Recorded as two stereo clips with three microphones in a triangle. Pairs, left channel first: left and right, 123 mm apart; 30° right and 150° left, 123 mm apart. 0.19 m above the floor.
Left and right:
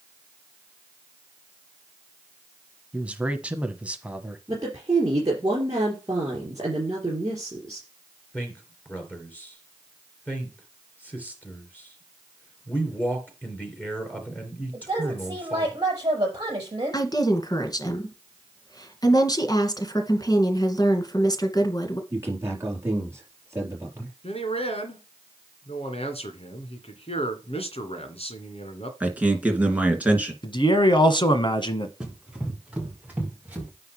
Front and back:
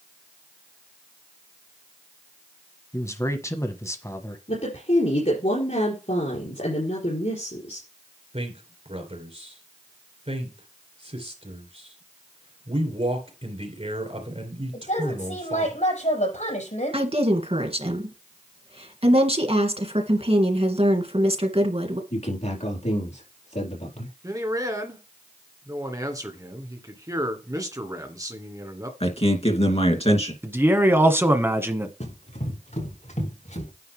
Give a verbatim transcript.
He was very timid of his father. But the penny that one man finds and another misses. Think, brothers. Think, sisters. We walk in the air of an eternal It doesn't seem fall. like much of a punishment. I did encourage them. And then she asked if her companion had learned from Mister Goodwood. You can pack all things, said the butler. Penny ran. No one answered him. He could hear Mister Wren singing in another. I can't give them my attention. Did Deary also imagine that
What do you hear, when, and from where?
2.9 s a man speaking: 25° right, 1.1 m
4.5 s a woman speaking: 30° right, 3.5 m
8.3 s a man speaking: 165° left, 3 m
14.7 s a woman speaking: 35° right, 5.5 m
16.9 s a woman speaking: 140° left, 2 m
22.1 s a man speaking: 20° right, 4 m
24.2 s a man speaking: 95° left, 2 m
29.0 s a man speaking: 15° right, 2.5 m
30.4 s a man speaking: 90° left, 1.3 m
32.0 s running footsteps: 5° right, 4.5 m; by 33.7 s 15° right, 5 m